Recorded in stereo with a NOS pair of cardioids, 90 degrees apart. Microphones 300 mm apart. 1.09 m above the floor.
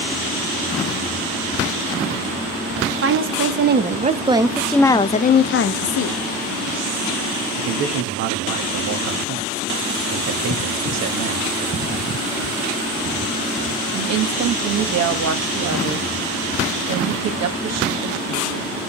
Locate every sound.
2.8 s a woman speaking: 45° right, 1.6 m; by 6.2 s 60° left, 1.1 m
7.6 s a man speaking: 60° right, 1.5 m
13.9 s a woman speaking: 55° right, 1.2 m